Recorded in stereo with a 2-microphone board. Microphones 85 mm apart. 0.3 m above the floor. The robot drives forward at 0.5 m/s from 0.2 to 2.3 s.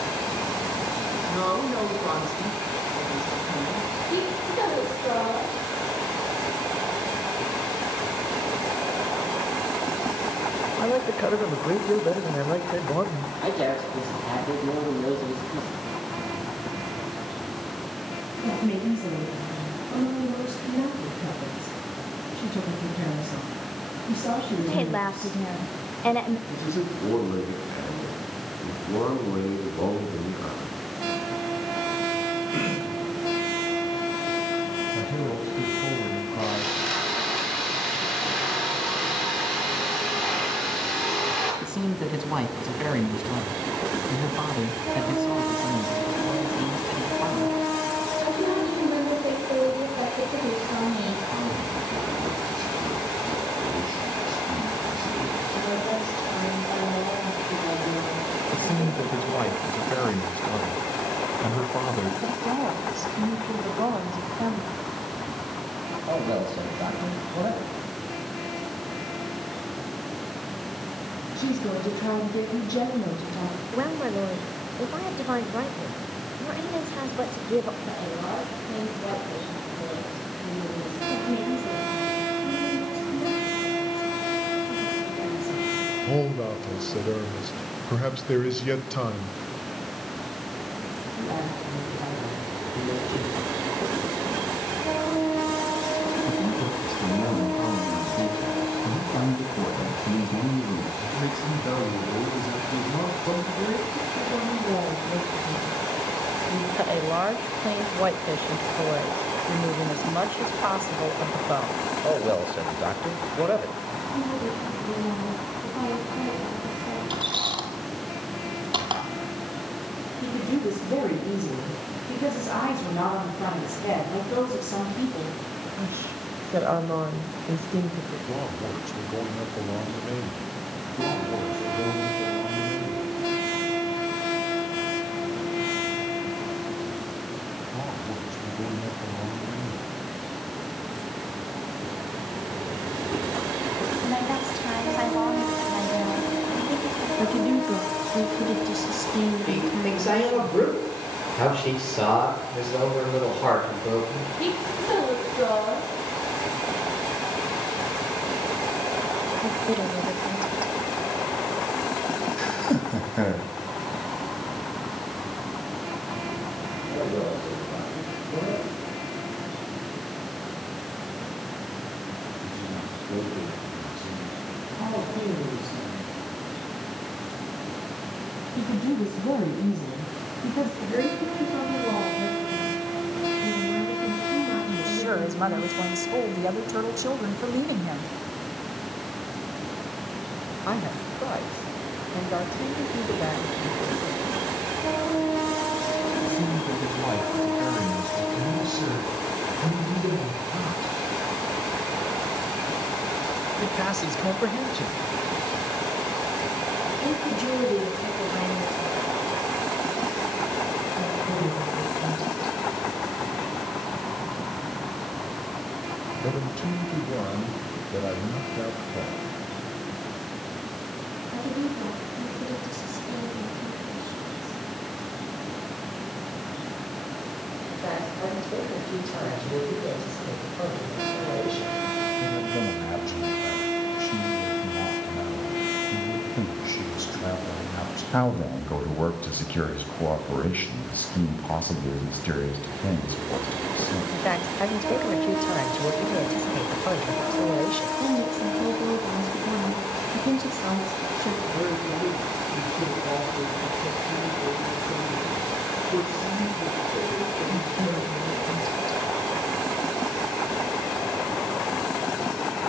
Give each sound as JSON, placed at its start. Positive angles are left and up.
{"t": 1.3, "sound": "a woman speaking", "side_deg": 5, "distance_m": 4.0}
{"t": 4.1, "sound": "a woman speaking", "side_deg": 40, "distance_m": 9.0}
{"t": 10.8, "sound": "a man speaking", "side_deg": 15, "distance_m": 0.9}
{"t": 13.4, "sound": "a man speaking", "side_deg": 10, "distance_m": 8.5}
{"t": 18.4, "sound": "a woman speaking", "side_deg": 10, "distance_m": 7.0}
{"t": 24.6, "sound": "a woman speaking", "side_deg": 15, "distance_m": 0.9}
{"t": 26.5, "sound": "a man speaking", "side_deg": 35, "distance_m": 3.5}
{"t": 32.5, "sound": "throat clearing", "side_deg": 35, "distance_m": 9.5}
{"t": 34.9, "sound": "a man speaking", "side_deg": 40, "distance_m": 1.7}
{"t": 36.4, "sound": "sawing", "side_deg": 10, "distance_m": 7.5}
{"t": 41.6, "sound": "a man speaking", "side_deg": -10, "distance_m": 1.8}
{"t": 48.2, "sound": "a woman speaking", "side_deg": -60, "distance_m": 3.5}
{"t": 51.3, "sound": "a man speaking", "side_deg": -55, "distance_m": 3.0}
{"t": 55.5, "sound": "a woman speaking", "side_deg": 55, "distance_m": 7.5}
{"t": 58.5, "sound": "a man speaking", "side_deg": 20, "distance_m": 1.1}
{"t": 62.2, "sound": "a woman speaking", "side_deg": -45, "distance_m": 1.6}
{"t": 66.1, "sound": "a man speaking", "side_deg": -50, "distance_m": 2.0}
{"t": 71.4, "sound": "a woman speaking", "side_deg": 50, "distance_m": 4.0}
{"t": 73.7, "sound": "a woman speaking", "side_deg": -20, "distance_m": 1.0}
{"t": 77.8, "sound": "a woman speaking", "side_deg": 15, "distance_m": 7.0}
{"t": 81.0, "sound": "a woman speaking", "side_deg": 30, "distance_m": 6.0}
{"t": 86.1, "sound": "a man speaking", "side_deg": 5, "distance_m": 0.9}
{"t": 91.2, "sound": "a man speaking", "side_deg": -35, "distance_m": 3.0}
{"t": 96.3, "sound": "a man speaking", "side_deg": 65, "distance_m": 2.5}
{"t": 101.0, "sound": "a man speaking", "side_deg": 45, "distance_m": 4.0}
{"t": 103.5, "sound": "a woman speaking", "side_deg": 10, "distance_m": 7.5}
{"t": 106.8, "sound": "a woman speaking", "side_deg": -25, "distance_m": 1.0}
{"t": 112.0, "sound": "a man speaking", "side_deg": -15, "distance_m": 0.9}
{"t": 114.1, "sound": "a woman speaking", "side_deg": 25, "distance_m": 9.5}
{"t": 117.1, "sound": "a squeak", "side_deg": -70, "distance_m": 2.0}
{"t": 120.2, "sound": "a woman speaking", "side_deg": 30, "distance_m": 8.0}
{"t": 125.8, "sound": "a woman speaking", "side_deg": -30, "distance_m": 1.1}
{"t": 128.3, "sound": "a man speaking", "side_deg": 5, "distance_m": 1.2}
{"t": 131.0, "sound": "a man speaking", "side_deg": 20, "distance_m": 9.5}
{"t": 137.7, "sound": "a man speaking", "side_deg": 5, "distance_m": 2.5}
{"t": 144.0, "sound": "a woman speaking", "side_deg": -5, "distance_m": 2.5}
{"t": 147.2, "sound": "a woman speaking", "side_deg": 0, "distance_m": 3.5}
{"t": 149.5, "sound": "a man speaking", "side_deg": 10, "distance_m": 8.5}
{"t": 154.4, "sound": "a woman speaking", "side_deg": 15, "distance_m": 10.0}
{"t": 159.4, "sound": "a woman speaking", "side_deg": -15, "distance_m": 1.0}
{"t": 162.4, "sound": "laughter", "side_deg": 10, "distance_m": 1.8}
{"t": 166.9, "sound": "a man speaking", "side_deg": 20, "distance_m": 6.0}
{"t": 172.4, "sound": "a man speaking", "side_deg": -45, "distance_m": 4.0}
{"t": 178.6, "sound": "a woman speaking", "side_deg": 55, "distance_m": 2.0}
{"t": 180.8, "sound": "a woman speaking", "side_deg": 15, "distance_m": 4.5}
{"t": 184.7, "sound": "a woman speaking", "side_deg": -40, "distance_m": 1.2}
{"t": 190.7, "sound": "a woman speaking", "side_deg": 25, "distance_m": 1.0}
{"t": 196.2, "sound": "a man speaking", "side_deg": 20, "distance_m": 2.0}
{"t": 198.3, "sound": "a man speaking", "side_deg": -50, "distance_m": 4.0}
{"t": 203.6, "sound": "a man speaking", "side_deg": 5, "distance_m": 0.9}
{"t": 207.0, "sound": "a woman speaking", "side_deg": -5, "distance_m": 4.0}
{"t": 211.0, "sound": "a woman speaking", "side_deg": -45, "distance_m": 5.0}
{"t": 216.2, "sound": "a man speaking", "side_deg": 15, "distance_m": 1.4}
{"t": 221.3, "sound": "a woman speaking", "side_deg": -45, "distance_m": 4.5}
{"t": 227.7, "sound": "a man speaking", "side_deg": 10, "distance_m": 9.5}
{"t": 232.2, "sound": "a man speaking", "side_deg": 45, "distance_m": 1.7}
{"t": 238.1, "sound": "a man speaking", "side_deg": 20, "distance_m": 1.9}
{"t": 244.1, "sound": "a man speaking", "side_deg": 15, "distance_m": 1.0}
{"t": 248.0, "sound": "a woman speaking", "side_deg": -45, "distance_m": 4.0}
{"t": 251.5, "sound": "a man speaking", "side_deg": -25, "distance_m": 5.5}
{"t": 257.5, "sound": "a woman speaking", "side_deg": -50, "distance_m": 2.0}